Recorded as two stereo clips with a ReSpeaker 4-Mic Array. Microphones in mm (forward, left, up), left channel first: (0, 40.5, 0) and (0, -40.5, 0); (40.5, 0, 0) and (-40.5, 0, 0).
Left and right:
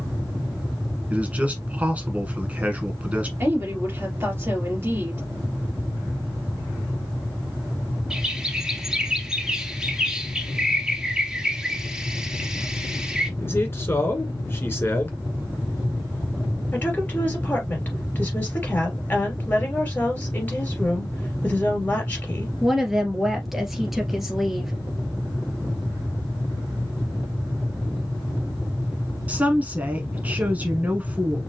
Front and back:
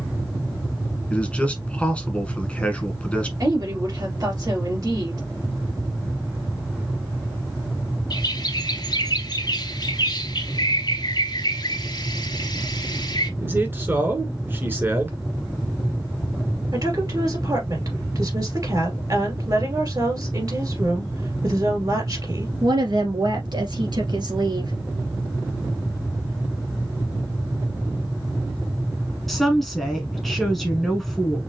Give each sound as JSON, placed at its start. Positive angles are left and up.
{"t": 1.1, "sound": "a man speaking", "azimuth_deg": -50, "distance_m": 1.3}
{"t": 3.4, "sound": "a woman speaking", "azimuth_deg": -145, "distance_m": 3.0}
{"t": 8.1, "sound": "a bird", "azimuth_deg": -10, "distance_m": 1.5}
{"t": 13.4, "sound": "a man speaking", "azimuth_deg": 130, "distance_m": 1.9}
{"t": 16.7, "sound": "a woman speaking", "azimuth_deg": 155, "distance_m": 2.5}
{"t": 22.6, "sound": "a woman speaking", "azimuth_deg": -175, "distance_m": 2.0}
{"t": 29.3, "sound": "a woman speaking", "azimuth_deg": -80, "distance_m": 1.2}